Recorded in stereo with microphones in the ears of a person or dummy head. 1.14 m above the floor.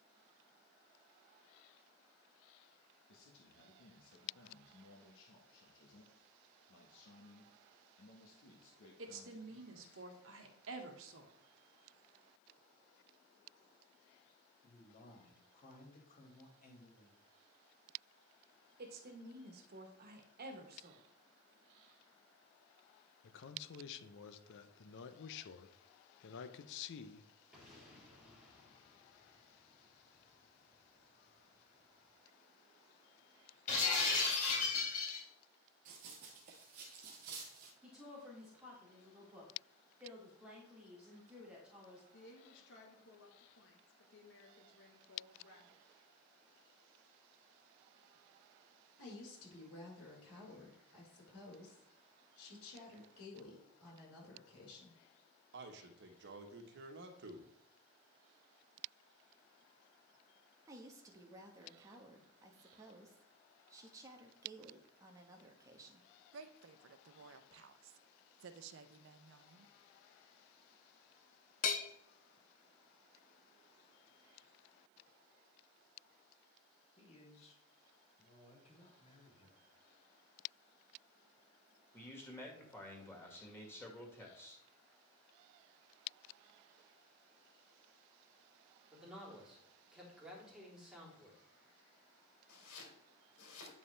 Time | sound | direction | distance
3.1 | a man speaking | 65° left (ahead or behind) | 1.5 m
9.0 | a woman speaking | 70° right (ahead or behind) | 1.5 m
14.6 | a man speaking | 40° left (ahead or behind) | 2 m
18.8 | a woman speaking | 50° right (ahead or behind) | 1.2 m
23.2 | a man speaking | 60° left (ahead or behind) | 0.7 m
27.5 | an explosion | 5° right (ahead or behind) | 3.5 m
33.7 | breaking glass | 35° left (ahead or behind) | 3 m
35.9 | running footsteps | 45° right (ahead or behind) | 1.6 m
37.8 | a woman speaking | 10° right (ahead or behind) | 2.5 m
42.1 | a woman speaking | 60° left (ahead or behind) | 1.6 m
49.0 | a woman speaking | 70° left (ahead or behind) | 4.5 m
55.5 | a man speaking | 60° right (ahead or behind) | 1.2 m
60.7 | a woman speaking | 25° right (ahead or behind) | 1.4 m
66.3 | a woman speaking | 70° right (ahead or behind) | 0.7 m
71.6 | a bell | 40° left (ahead or behind) | 0.7 m
77.0 | a man speaking | 30° left (ahead or behind) | 3 m
81.9 | a man speaking | 10° left (ahead or behind) | 1.9 m
88.9 | a man speaking | 10° right (ahead or behind) | 3.5 m
92.5 | chopping | 85° left | 3 m